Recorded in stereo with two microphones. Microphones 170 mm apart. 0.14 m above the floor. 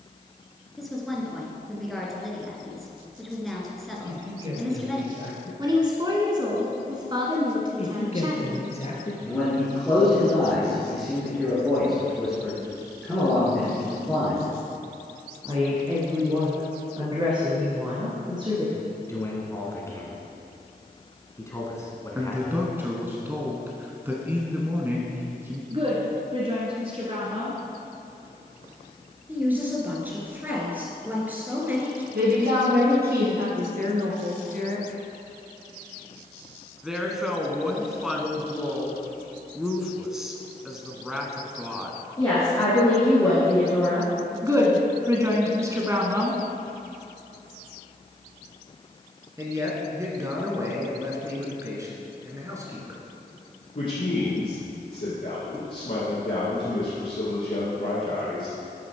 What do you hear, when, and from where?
0.8 s a woman speaking: centre (ahead or behind), 1.9 m
4.0 s a man speaking: 30° right (ahead or behind), 3 m
5.6 s a woman speaking: 25° right (ahead or behind), 1.2 m
7.8 s a man speaking: 40° left (ahead or behind), 2 m
9.2 s a man speaking: centre (ahead or behind), 3 m
15.4 s a woman speaking: 25° right (ahead or behind), 2 m
18.7 s a man speaking: 15° left (ahead or behind), 1.7 m
22.1 s a man speaking: 15° right (ahead or behind), 1.1 m
25.7 s a woman speaking: 35° right (ahead or behind), 1.3 m
29.3 s a woman speaking: 10° right (ahead or behind), 2.0 m
32.1 s a woman speaking: 65° right (ahead or behind), 3 m
33.5 s a woman speaking: 55° right (ahead or behind), 1.9 m
36.8 s a woman speaking: 5° right (ahead or behind), 1.2 m
42.2 s a woman speaking: 20° left (ahead or behind), 2.5 m
44.4 s a woman speaking: 20° right (ahead or behind), 1.1 m
49.4 s a man speaking: 20° right (ahead or behind), 1.6 m
53.8 s a man speaking: 50° left (ahead or behind), 2.5 m